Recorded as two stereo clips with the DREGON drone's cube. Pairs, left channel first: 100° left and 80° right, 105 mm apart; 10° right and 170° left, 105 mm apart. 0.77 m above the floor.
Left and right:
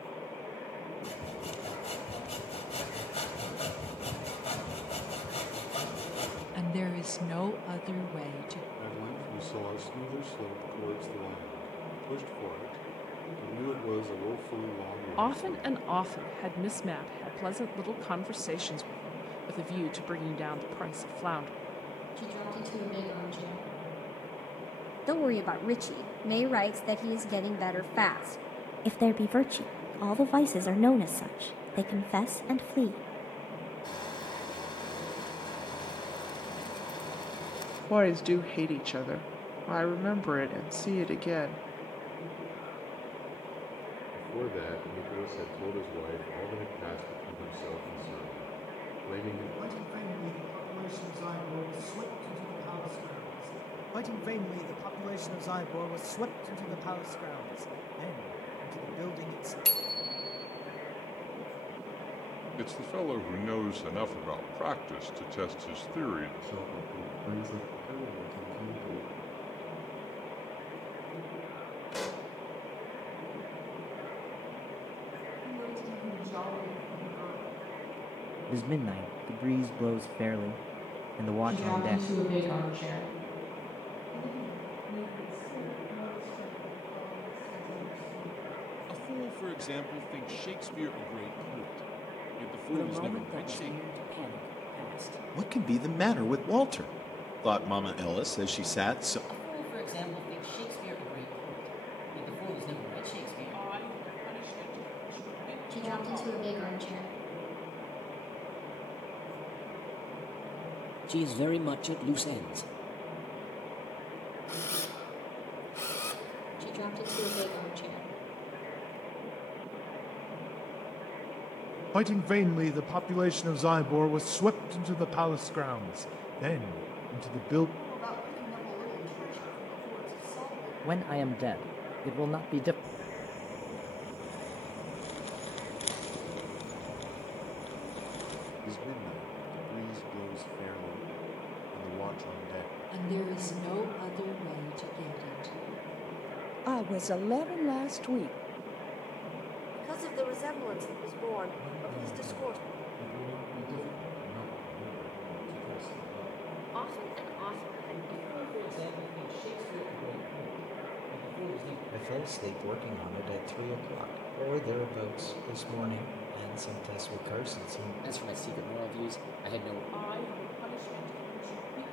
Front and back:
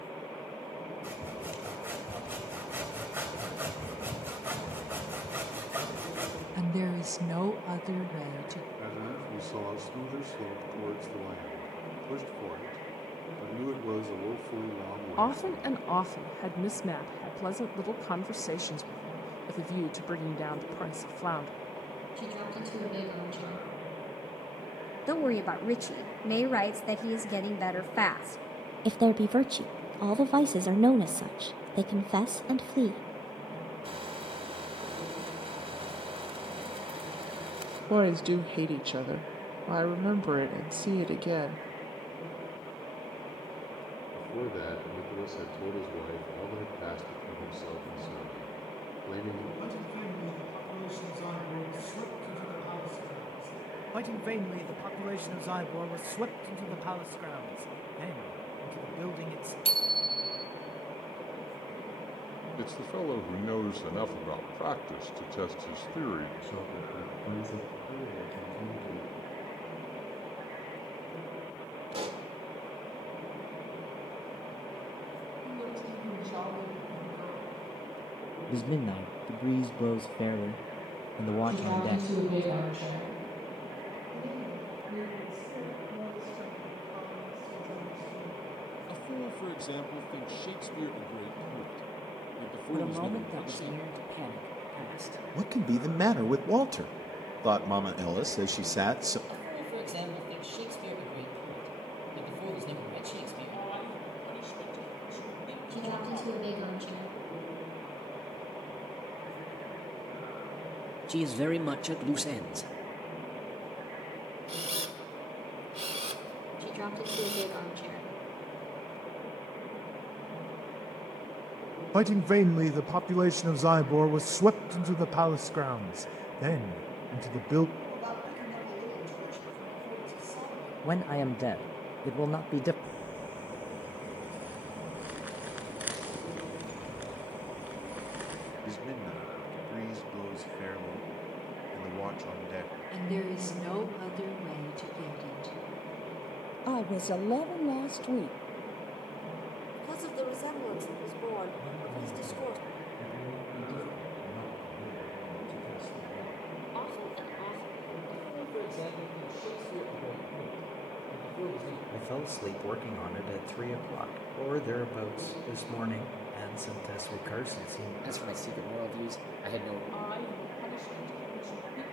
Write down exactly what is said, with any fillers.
And there is no other way to. At length we saw a smoother slope towards the land, pushed for it, but knew it was a woefully long way. Often and often had Miss Mapp had pleasant little conversations with him, with a view to bringing down the price of flounder. She dropped into a big armchair. Don't worry about Richie. May writes that he is getting better fast. If there be virtue, all the vices are known as such. They confess and flee. Boys do hate each other. I remember it and see it again. Before that, Nicholas had told his wife all that had passed between himself and Sonia, blaming him. Fighting vainly, the population of Zybor was swept into the palace grounds. Fighting vainly, the population of Zybor was swept into the palace grounds, then into the building itself. It's the fellow who knows enough about practice to test his theory. So it brings up earlier to conclude. It is midnight, the breeze blows fairly, and the watch on deck. Into a big armchair. A fool, for example, thinks Shakespeare a great poet. Yet the fool has never read Shakespeare. What can be the matter with Walter? Thought Mama Ellis as she sat. So. A fool, for example, thinks Shakespeare a great poet. Yet the fool has never read Shakespeare. She dropped into a big armchair. She is very much at loose ends. She dropped into a big armchair. Fighting vainly, the population of Zybor was swept into the palace grounds, then into the build. When I am dead, it will not be difficult. It is midnight, the breeze blows fairly, and the watch on deck. And there is no other way to get it. I was eleven last week. Because of the resemblance that was born of his discourse. Often and often, for example, Shakespeare a great poet. I fell asleep working on it at three o'clock, or thereabouts, this morning, and some tests with Carson seemed. As for my secret moral views, I had no eye or punishment.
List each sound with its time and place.
1.0 s sawing: 100° left, 4 m
6.5 s a woman speaking: 175° left, 0.9 m
8.8 s a man speaking: 120° left, 2.0 m
15.2 s a woman speaking: straight ahead, 0.5 m
22.2 s a woman speaking: 135° left, 8.5 m
25.1 s a woman speaking: 45° left, 0.7 m
28.9 s a woman speaking: 160° left, 0.5 m
33.9 s crushing: 145° left, 3.5 m
37.9 s a woman speaking: straight behind, 0.9 m
44.1 s a man speaking: 35° left, 2 m
49.6 s a man speaking: 30° right, 9 m
53.9 s a man speaking: 110° left, 0.8 m
59.6 s a bicycle bell: 15° left, 2.5 m
62.6 s a man speaking: 10° left, 1.1 m
66.4 s a man speaking: 30° right, 7 m
71.9 s a pop: 170° right, 2 m
75.5 s a woman speaking: 145° right, 7.5 m
78.5 s a man speaking: 10° right, 0.7 m
81.5 s a woman speaking: straight behind, 5.5 m
84.1 s a woman speaking: 120° left, 3.5 m
88.9 s a man speaking: 20° left, 0.7 m
92.7 s a man speaking: 135° right, 1.4 m
95.3 s a man speaking: 165° right, 1.0 m
99.3 s a man speaking: 175° left, 4 m
103.5 s a woman speaking: 5° right, 5 m
105.7 s a woman speaking: 170° right, 9 m
111.1 s a man speaking: 85° left, 0.8 m
114.5 s a camera shutter: 165° left, 1.7 m
116.6 s a woman speaking: 95° left, 3 m
121.9 s a man speaking: 155° right, 0.5 m
127.8 s a woman speaking: 175° left, 5.5 m
130.8 s a man speaking: 25° right, 0.6 m
132.8 s crumpling: 95° left, 3 m
138.6 s a man speaking: 85° left, 1.5 m
142.9 s a woman speaking: 70° left, 1.9 m
146.7 s a woman speaking: 5° left, 0.7 m
149.8 s a woman speaking: 20° left, 2 m
151.6 s a man speaking: 40° right, 7 m
156.7 s a woman speaking: 15° left, 3 m
158.1 s a man speaking: 60° right, 3 m
161.9 s a man speaking: 75° right, 2.5 m
168.0 s a man speaking: 125° left, 1.6 m
169.9 s a woman speaking: 35° left, 1.5 m